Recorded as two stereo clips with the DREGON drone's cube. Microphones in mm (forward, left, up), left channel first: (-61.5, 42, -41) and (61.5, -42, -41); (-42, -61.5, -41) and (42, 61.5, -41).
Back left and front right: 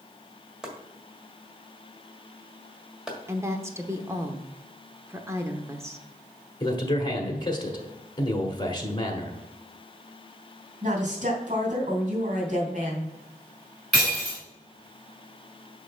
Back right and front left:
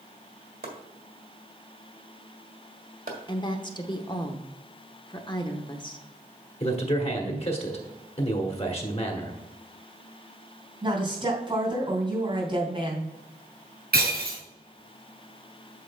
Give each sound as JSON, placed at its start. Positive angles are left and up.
{"t": 0.6, "sound": "chopping", "azimuth_deg": 50, "distance_m": 1.6}
{"t": 3.3, "sound": "a woman speaking", "azimuth_deg": -95, "distance_m": 0.8}
{"t": 6.6, "sound": "a man speaking", "azimuth_deg": -160, "distance_m": 1.5}
{"t": 10.8, "sound": "a woman speaking", "azimuth_deg": 0, "distance_m": 3.0}
{"t": 13.9, "sound": "breaking glass", "azimuth_deg": 55, "distance_m": 4.0}